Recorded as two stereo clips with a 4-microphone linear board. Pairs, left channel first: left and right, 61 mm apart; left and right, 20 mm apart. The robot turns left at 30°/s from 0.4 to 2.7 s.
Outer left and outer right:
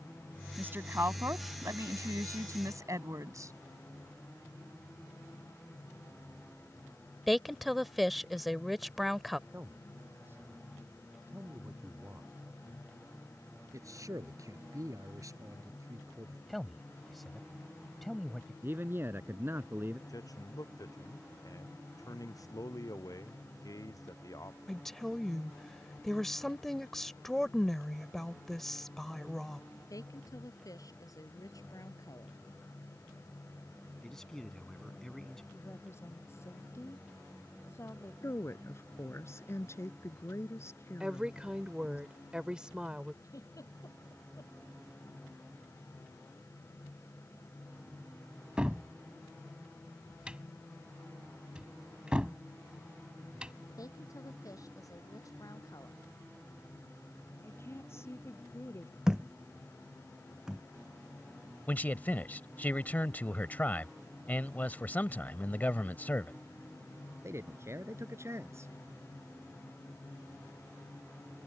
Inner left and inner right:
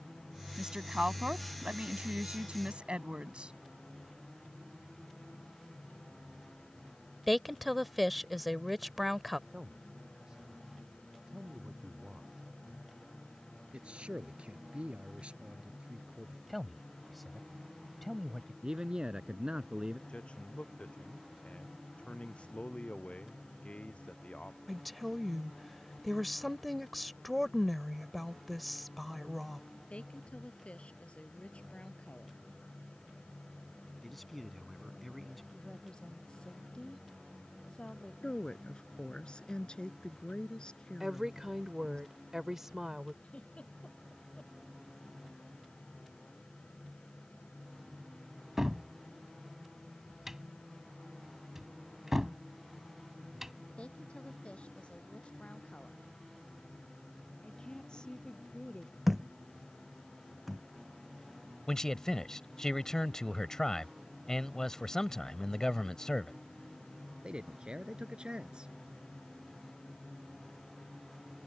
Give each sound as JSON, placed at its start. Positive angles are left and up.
{"t": 0.6, "sound": "a woman speaking", "azimuth_deg": -35}
{"t": 7.3, "sound": "a woman speaking", "side_deg": 0}
{"t": 9.5, "sound": "a man speaking", "side_deg": -35}
{"t": 13.7, "sound": "a man speaking", "side_deg": -70}
{"t": 16.5, "sound": "a man speaking", "side_deg": 0}
{"t": 18.6, "sound": "a man speaking", "side_deg": -40}
{"t": 20.1, "sound": "a man speaking", "side_deg": 80}
{"t": 24.7, "sound": "a woman speaking", "side_deg": 5}
{"t": 29.9, "sound": "a woman speaking", "side_deg": 80}
{"t": 34.0, "sound": "a man speaking", "side_deg": 5}
{"t": 35.5, "sound": "a woman speaking", "side_deg": 50}
{"t": 38.2, "sound": "a woman speaking", "side_deg": 50}
{"t": 41.0, "sound": "a woman speaking", "side_deg": -15}
{"t": 43.2, "sound": "a giggle", "side_deg": 70}
{"t": 48.6, "sound": "a cupboard door", "side_deg": -20}
{"t": 53.8, "sound": "a woman speaking", "side_deg": 75}
{"t": 57.4, "sound": "a woman speaking", "side_deg": 45}
{"t": 59.1, "sound": "a thud", "side_deg": -10}
{"t": 61.7, "sound": "a man speaking", "side_deg": 30}
{"t": 67.2, "sound": "a man speaking", "side_deg": -50}